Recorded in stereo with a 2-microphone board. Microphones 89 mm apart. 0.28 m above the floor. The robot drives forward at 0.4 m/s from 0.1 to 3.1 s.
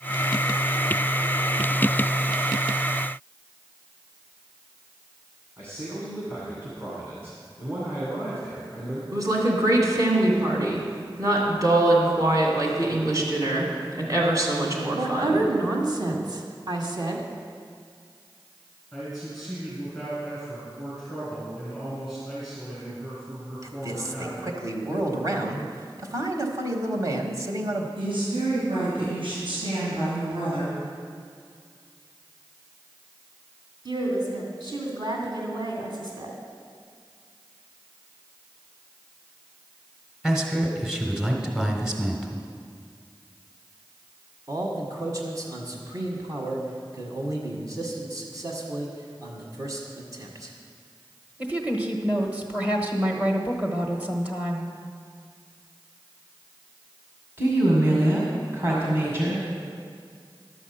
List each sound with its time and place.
5.6 s a man speaking: 25° right (ahead or behind), 2 m
9.1 s a woman speaking: 40° right (ahead or behind), 2.5 m
14.9 s a woman speaking: 50° right (ahead or behind), 1.7 m
18.9 s a man speaking: centre (ahead or behind), 3 m
23.6 s a man speaking: 40° right (ahead or behind), 1.2 m
28.0 s a woman speaking: 70° right (ahead or behind), 5 m
33.9 s a woman speaking: 60° right (ahead or behind), 2.5 m
40.2 s a man speaking: 5° right (ahead or behind), 1.5 m
44.5 s a man speaking: 40° right (ahead or behind), 1.6 m
51.4 s a woman speaking: 15° right (ahead or behind), 1.1 m
57.4 s a woman speaking: 25° right (ahead or behind), 1.9 m